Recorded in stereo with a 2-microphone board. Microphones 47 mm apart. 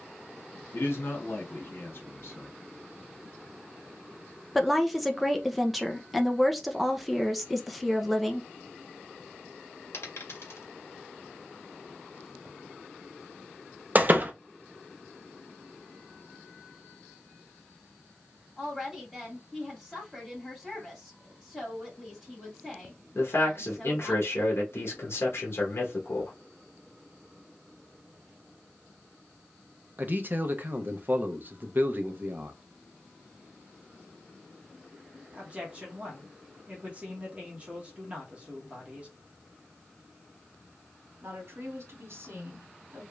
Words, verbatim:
It is not likely, he answered himself. But life is a great adventure, and the worst of all fears is the fear of living. Already, then, he had suffered in her service, so at least he would say. The facts of interest show that these conceptions are mythical. A detailed account then follows of the building of the ark. Objection one. It would seem that angels do not assume bodies. Not a tree was to be seen, but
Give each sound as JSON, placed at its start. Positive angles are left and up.
{"t": 0.7, "sound": "a man speaking", "side_deg": 65, "distance_m": 1.5}
{"t": 4.5, "sound": "a woman speaking", "side_deg": 0, "distance_m": 0.6}
{"t": 9.9, "sound": "a dropped coin", "side_deg": 70, "distance_m": 1.3}
{"t": 13.9, "sound": "a door slam", "side_deg": -40, "distance_m": 0.6}
{"t": 18.6, "sound": "a woman speaking", "side_deg": 10, "distance_m": 2.0}
{"t": 23.1, "sound": "a man speaking", "side_deg": 65, "distance_m": 1.1}
{"t": 30.0, "sound": "a man speaking", "side_deg": -45, "distance_m": 0.7}
{"t": 35.3, "sound": "a man speaking", "side_deg": -30, "distance_m": 1.4}
{"t": 41.2, "sound": "a woman speaking", "side_deg": -70, "distance_m": 2.0}